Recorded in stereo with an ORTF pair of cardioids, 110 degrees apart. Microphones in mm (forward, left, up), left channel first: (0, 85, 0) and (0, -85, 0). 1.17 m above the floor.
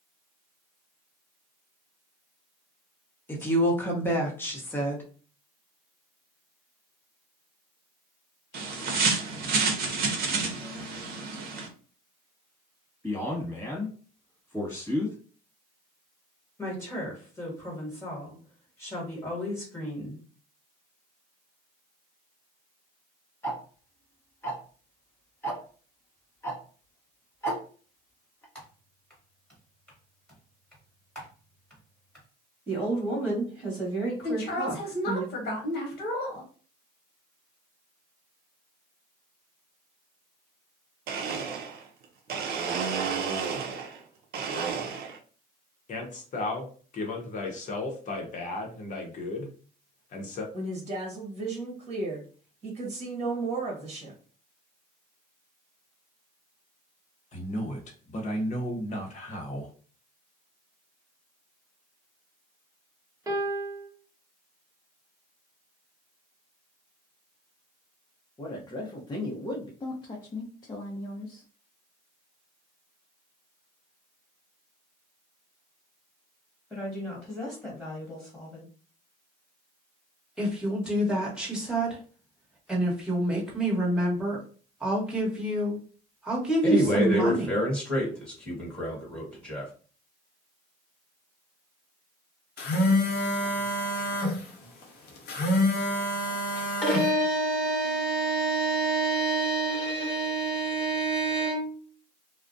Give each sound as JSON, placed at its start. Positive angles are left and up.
{"t": 3.3, "sound": "a woman speaking", "azimuth_deg": 10, "distance_m": 0.8}
{"t": 8.5, "sound": "a bird", "azimuth_deg": -60, "distance_m": 0.7}
{"t": 13.0, "sound": "a man speaking", "azimuth_deg": 15, "distance_m": 1.6}
{"t": 16.6, "sound": "a woman speaking", "azimuth_deg": 15, "distance_m": 1.3}
{"t": 23.4, "sound": "ticking", "azimuth_deg": 15, "distance_m": 0.9}
{"t": 28.6, "sound": "typing on a keyboard", "azimuth_deg": 5, "distance_m": 1.3}
{"t": 32.7, "sound": "a woman speaking", "azimuth_deg": -5, "distance_m": 1.3}
{"t": 34.2, "sound": "a woman speaking", "azimuth_deg": 60, "distance_m": 1.0}
{"t": 41.1, "sound": "a blender", "azimuth_deg": -60, "distance_m": 0.5}
{"t": 45.9, "sound": "a man speaking", "azimuth_deg": 45, "distance_m": 0.8}
{"t": 50.5, "sound": "a woman speaking", "azimuth_deg": -40, "distance_m": 1.3}
{"t": 57.3, "sound": "a man speaking", "azimuth_deg": 40, "distance_m": 1.0}
{"t": 63.3, "sound": "a piano", "azimuth_deg": -20, "distance_m": 0.8}
{"t": 68.4, "sound": "a man speaking", "azimuth_deg": 25, "distance_m": 0.6}
{"t": 69.8, "sound": "a woman speaking", "azimuth_deg": 25, "distance_m": 0.6}
{"t": 76.7, "sound": "a woman speaking", "azimuth_deg": 10, "distance_m": 1.4}
{"t": 80.4, "sound": "a woman speaking", "azimuth_deg": -5, "distance_m": 1.2}
{"t": 86.6, "sound": "a man speaking", "azimuth_deg": 5, "distance_m": 1.4}
{"t": 92.6, "sound": "a phone buzzing", "azimuth_deg": 65, "distance_m": 0.8}
{"t": 96.8, "sound": "a violin", "azimuth_deg": 5, "distance_m": 1.2}